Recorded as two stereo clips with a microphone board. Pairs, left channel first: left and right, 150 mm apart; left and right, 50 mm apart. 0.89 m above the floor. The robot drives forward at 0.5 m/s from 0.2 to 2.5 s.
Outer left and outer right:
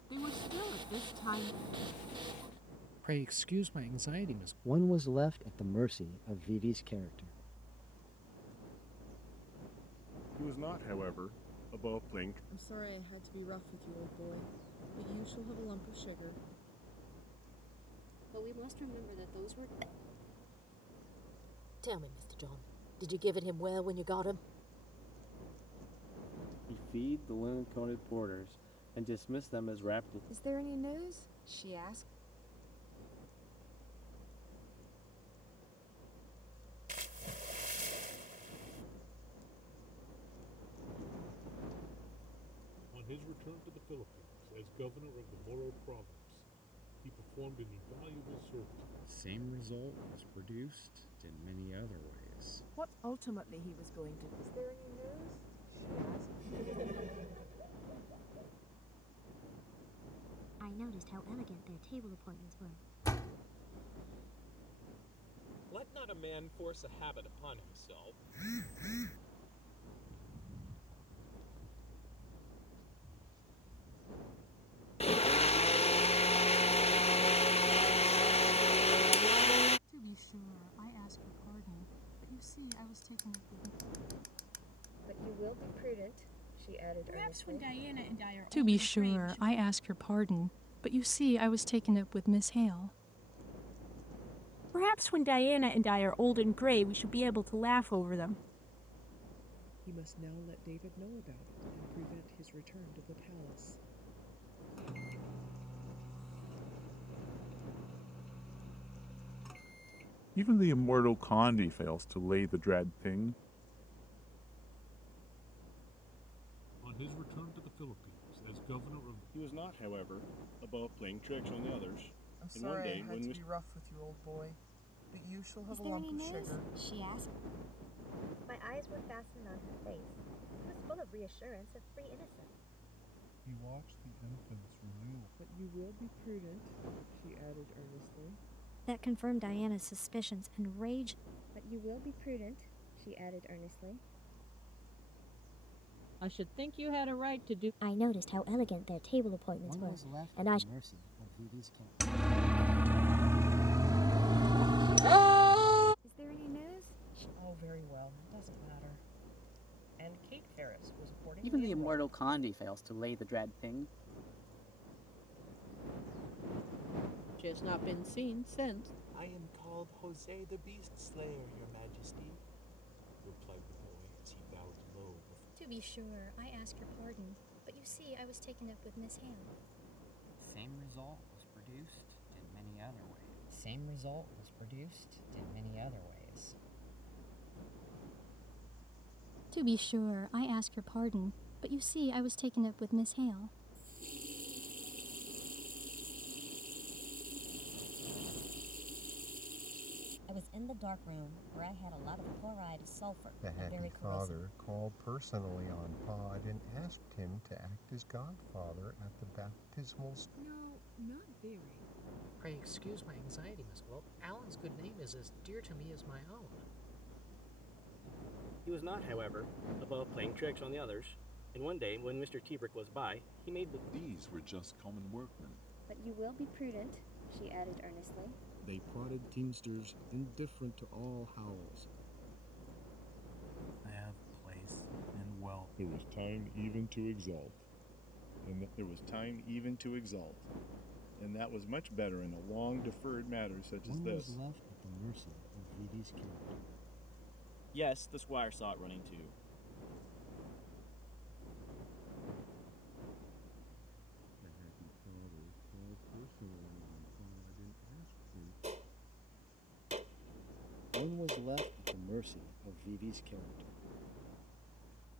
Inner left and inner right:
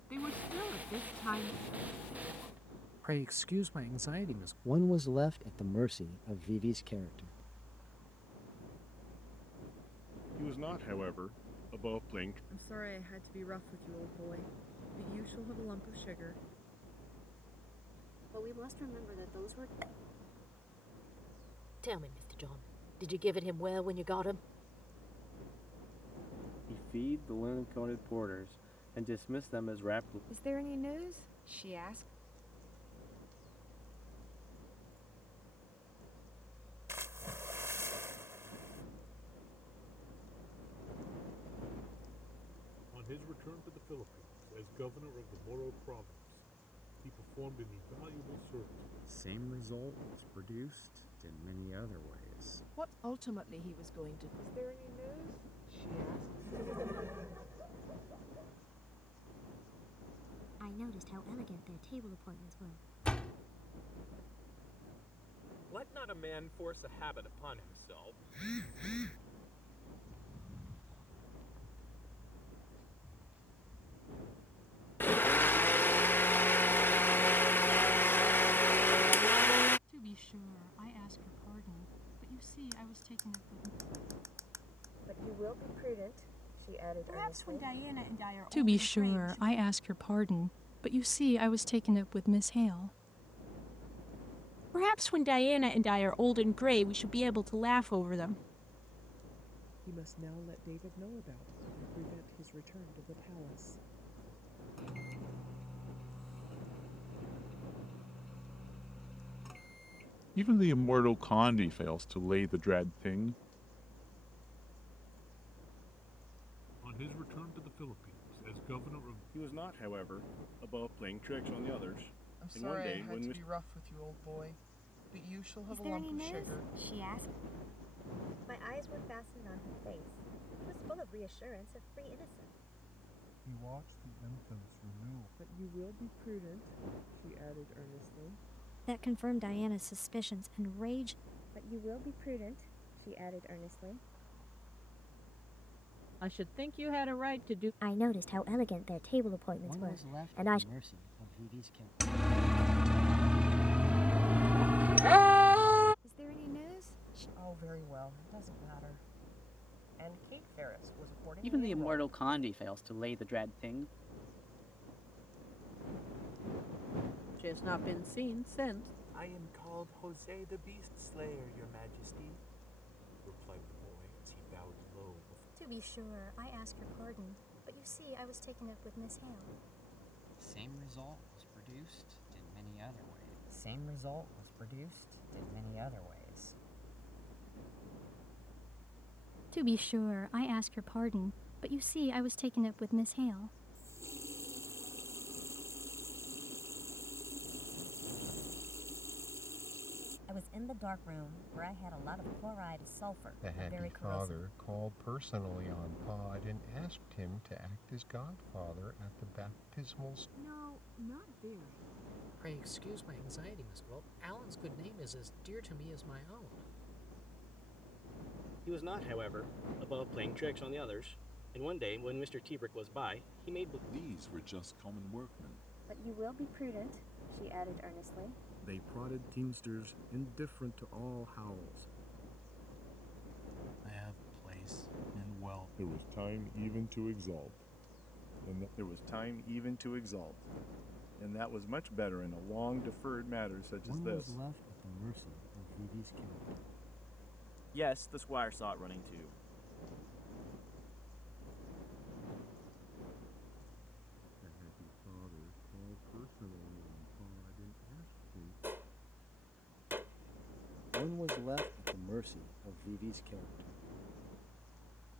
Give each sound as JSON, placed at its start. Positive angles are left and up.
{"t": 0.1, "sound": "a woman speaking", "side_deg": 30}
{"t": 3.0, "sound": "a man speaking", "side_deg": -60}
{"t": 4.7, "sound": "a man speaking", "side_deg": 5}
{"t": 10.4, "sound": "a man speaking", "side_deg": 20}
{"t": 12.5, "sound": "a woman speaking", "side_deg": 35}
{"t": 18.3, "sound": "a woman speaking", "side_deg": -60}
{"t": 19.8, "sound": "a pop", "side_deg": -55}
{"t": 21.8, "sound": "a woman speaking", "side_deg": -30}
{"t": 26.7, "sound": "a man speaking", "side_deg": 40}
{"t": 30.3, "sound": "a woman speaking", "side_deg": -30}
{"t": 36.9, "sound": "a splash", "side_deg": -65}
{"t": 42.9, "sound": "a man speaking", "side_deg": -55}
{"t": 49.0, "sound": "a man speaking", "side_deg": -75}
{"t": 52.8, "sound": "a woman speaking", "side_deg": 15}
{"t": 54.4, "sound": "a woman speaking", "side_deg": -20}
{"t": 56.4, "sound": "laughter", "side_deg": -60}
{"t": 60.6, "sound": "a woman speaking", "side_deg": -5}
{"t": 63.0, "sound": "a door slam", "side_deg": 25}
{"t": 65.7, "sound": "a man speaking", "side_deg": 45}
{"t": 68.2, "sound": "a phone buzzing", "side_deg": 20}
{"t": 70.0, "sound": "footsteps", "side_deg": -40}
{"t": 75.0, "sound": "a blender", "side_deg": 45}
{"t": 79.9, "sound": "a woman speaking", "side_deg": 20}
{"t": 82.7, "sound": "cutlery clinking", "side_deg": -85}
{"t": 85.1, "sound": "a woman speaking", "side_deg": -80}
{"t": 87.1, "sound": "a woman speaking", "side_deg": -80}
{"t": 88.5, "sound": "a woman speaking", "side_deg": 0}
{"t": 94.7, "sound": "a woman speaking", "side_deg": 15}
{"t": 99.9, "sound": "a woman speaking", "side_deg": -70}
{"t": 104.8, "sound": "a microwave", "side_deg": 0}
{"t": 110.4, "sound": "a man speaking", "side_deg": 15}
{"t": 116.8, "sound": "a man speaking", "side_deg": 35}
{"t": 119.3, "sound": "a man speaking", "side_deg": 45}
{"t": 122.4, "sound": "a woman speaking", "side_deg": -20}
{"t": 125.7, "sound": "a woman speaking", "side_deg": -35}
{"t": 128.5, "sound": "a woman speaking", "side_deg": -5}
{"t": 133.4, "sound": "a man speaking", "side_deg": -85}
{"t": 135.4, "sound": "a woman speaking", "side_deg": -60}
{"t": 138.9, "sound": "a woman speaking", "side_deg": -5}
{"t": 141.6, "sound": "a woman speaking", "side_deg": -60}
{"t": 146.2, "sound": "a woman speaking", "side_deg": -40}
{"t": 147.8, "sound": "a woman speaking", "side_deg": 40}
{"t": 149.6, "sound": "a man speaking", "side_deg": -25}
{"t": 152.0, "sound": "a siren", "side_deg": 0}
{"t": 156.0, "sound": "a woman speaking", "side_deg": 10}
{"t": 157.4, "sound": "a woman speaking", "side_deg": -75}
{"t": 161.4, "sound": "a man speaking", "side_deg": 25}
{"t": 167.4, "sound": "a woman speaking", "side_deg": 50}
{"t": 169.1, "sound": "a man speaking", "side_deg": -45}
{"t": 175.6, "sound": "a woman speaking", "side_deg": -70}
{"t": 180.4, "sound": "a man speaking", "side_deg": -10}
{"t": 183.5, "sound": "a man speaking", "side_deg": -65}
{"t": 189.5, "sound": "a woman speaking", "side_deg": -30}
{"t": 193.8, "sound": "a running tap", "side_deg": -65}
{"t": 200.3, "sound": "a woman speaking", "side_deg": -40}
{"t": 203.4, "sound": "a man speaking", "side_deg": -20}
{"t": 210.4, "sound": "a woman speaking", "side_deg": -85}
{"t": 212.4, "sound": "a man speaking", "side_deg": -5}
{"t": 218.7, "sound": "a man speaking", "side_deg": -10}
{"t": 223.9, "sound": "a man speaking", "side_deg": -5}
{"t": 225.9, "sound": "a woman speaking", "side_deg": -60}
{"t": 228.6, "sound": "a man speaking", "side_deg": -45}
{"t": 233.8, "sound": "a man speaking", "side_deg": -15}
{"t": 235.8, "sound": "a man speaking", "side_deg": -65}
{"t": 238.8, "sound": "a man speaking", "side_deg": 65}
{"t": 243.8, "sound": "a man speaking", "side_deg": -55}
{"t": 247.7, "sound": "a man speaking", "side_deg": 50}
{"t": 254.4, "sound": "a man speaking", "side_deg": -85}
{"t": 258.6, "sound": "a gunshot", "side_deg": -50}
{"t": 260.9, "sound": "a man speaking", "side_deg": -55}